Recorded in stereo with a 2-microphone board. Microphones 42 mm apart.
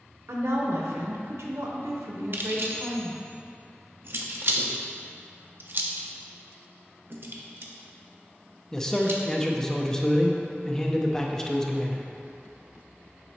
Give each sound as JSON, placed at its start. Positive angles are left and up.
{"t": 0.3, "sound": "a woman speaking", "side_deg": -85, "distance_m": 0.9}
{"t": 2.3, "sound": "keys jangling", "side_deg": -55, "distance_m": 0.6}
{"t": 8.7, "sound": "a man speaking", "side_deg": 15, "distance_m": 0.7}